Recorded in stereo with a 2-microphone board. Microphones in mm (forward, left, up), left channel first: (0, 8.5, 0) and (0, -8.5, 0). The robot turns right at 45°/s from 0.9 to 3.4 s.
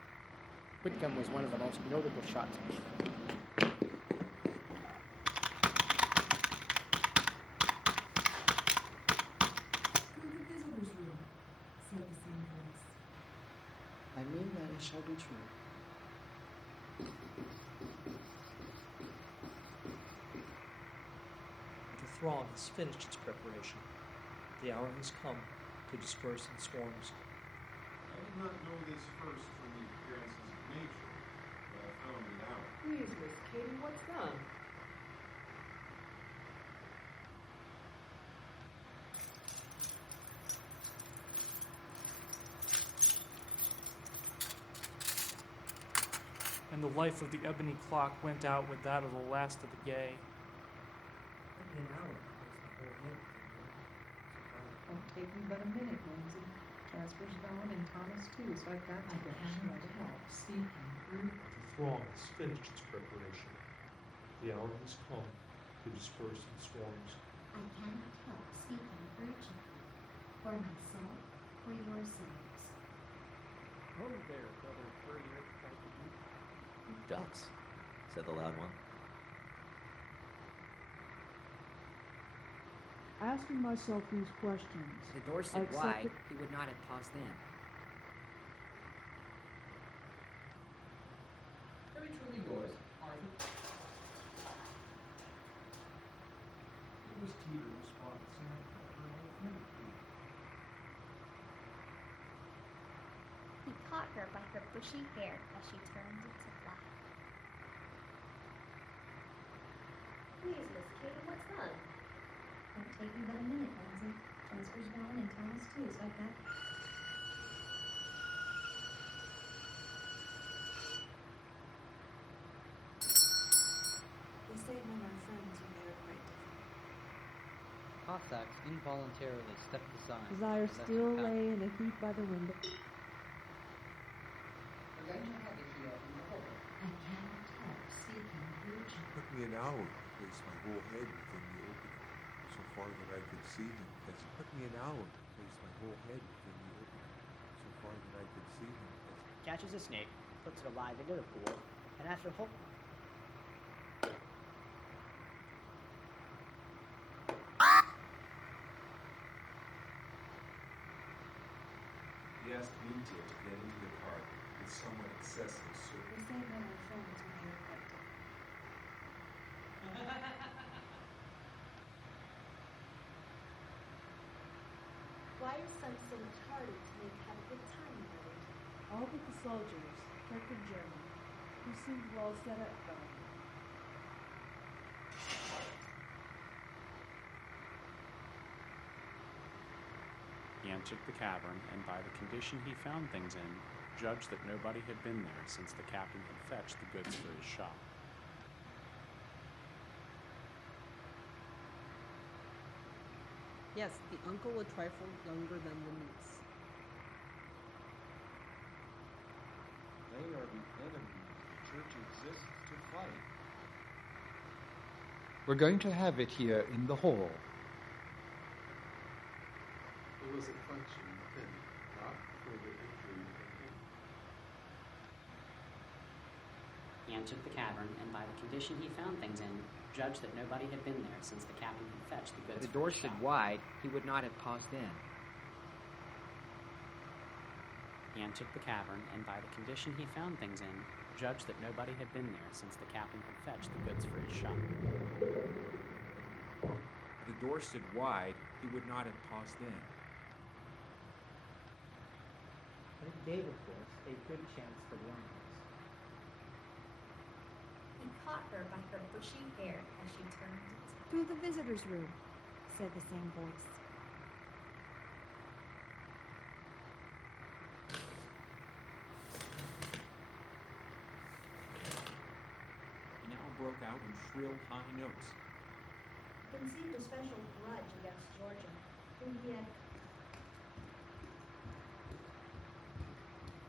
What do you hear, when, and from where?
0.8 s a man speaking: 160° left, 0.7 m; by 2.6 s 120° right, 0.7 m
2.7 s running footsteps: 10° right (ahead or behind), 1.5 m; by 4.6 s 25° right (ahead or behind), 1.2 m
4.7 s typing on a keyboard: 70° right (ahead or behind), 0.8 m
10.1 s a woman speaking: 20° right (ahead or behind), 9 m
14.1 s a man speaking: 35° left (ahead or behind), 1.8 m
17.0 s writing: 75° right (ahead or behind), 5 m
21.9 s a man speaking: 35° right (ahead or behind), 1.3 m
28.1 s a man speaking: 25° right (ahead or behind), 8 m
32.8 s a woman speaking: 75° left (ahead or behind), 3 m
39.1 s keys jangling: 55° right (ahead or behind), 1.5 m
44.4 s cutlery clinking: 25° right (ahead or behind), 0.6 m
46.7 s a man speaking: 10° right (ahead or behind), 0.9 m
51.6 s a man speaking: 15° left (ahead or behind), 5 m
54.9 s a woman speaking: 85° right, 1.9 m
59.1 s a woman speaking: 80° left, 3 m
61.5 s a man speaking: 65° right (ahead or behind), 3 m
67.5 s a woman speaking: 65° left (ahead or behind), 6.5 m
74.0 s a man speaking: 20° left (ahead or behind), 1.3 m
77.1 s a man speaking: 5° left (ahead or behind), 0.9 m
83.2 s a woman speaking: 70° left (ahead or behind), 0.6 m
85.1 s a man speaking: centre (ahead or behind), 1.3 m
91.9 s a man speaking: 25° right (ahead or behind), 8 m
93.4 s crushing: 65° left (ahead or behind), 6.5 m
97.0 s a man speaking: 20° right (ahead or behind), 9 m
103.7 s a woman speaking: 50° right (ahead or behind), 1.4 m
110.4 s a woman speaking: 40° left (ahead or behind), 4.5 m
112.8 s a woman speaking: 30° right (ahead or behind), 5.5 m
116.5 s a violin: 50° left (ahead or behind), 3.5 m
123.0 s a doorbell: 5° left (ahead or behind), 0.7 m
124.5 s a woman speaking: 20° left (ahead or behind), 4 m
128.0 s a man speaking: 60° left (ahead or behind), 1.0 m
130.3 s a woman speaking: 50° right (ahead or behind), 0.7 m
132.6 s a cowbell: 60° left (ahead or behind), 4 m
135.0 s a man speaking: 65° right (ahead or behind), 7 m
136.8 s a woman speaking: 60° left (ahead or behind), 6 m
139.2 s a man speaking: 25° right (ahead or behind), 1.1 m
144.4 s a man speaking: 15° right (ahead or behind), 0.7 m
149.3 s a man speaking: 45° right (ahead or behind), 1.1 m
151.5 s chopping: 25° left (ahead or behind), 2.5 m
157.6 s an alarm: 75° right (ahead or behind), 0.7 m
162.4 s a man speaking: 20° right (ahead or behind), 9 m
166.1 s a woman speaking: 60° left (ahead or behind), 3 m
169.8 s laughter: 25° right (ahead or behind), 7.5 m
175.4 s a woman speaking: 65° left (ahead or behind), 3 m
178.9 s a woman speaking: 35° left (ahead or behind), 1.8 m
185.1 s crumpling: 50° right (ahead or behind), 7 m
190.6 s a man speaking: 5° left (ahead or behind), 0.7 m
197.0 s a gunshot: 10° left (ahead or behind), 3 m
203.8 s a woman speaking: 25° left (ahead or behind), 0.5 m
210.1 s a man speaking: 60° left (ahead or behind), 1.7 m
215.5 s a man speaking: 50° left (ahead or behind), 0.5 m
220.2 s a man speaking: 50° left (ahead or behind), 3.5 m
227.1 s a man speaking: 30° left (ahead or behind), 2.0 m
232.6 s a man speaking: 75° right (ahead or behind), 0.7 m
238.2 s a man speaking: 5° right (ahead or behind), 0.7 m
243.6 s a splash: 20° left (ahead or behind), 6 m
247.2 s a man speaking: 20° left (ahead or behind), 1.2 m
253.0 s a man speaking: 60° left (ahead or behind), 1.3 m
258.0 s a woman speaking: 5° left (ahead or behind), 3.5 m
261.1 s a woman speaking: 55° left (ahead or behind), 0.7 m
267.9 s a man speaking: centre (ahead or behind), 6 m
273.2 s a man speaking: 35° left (ahead or behind), 1.7 m
276.4 s a woman speaking: 80° left, 5.5 m
279.9 s footsteps: 35° right (ahead or behind), 1.3 m; by 283.6 s 60° right (ahead or behind), 3 m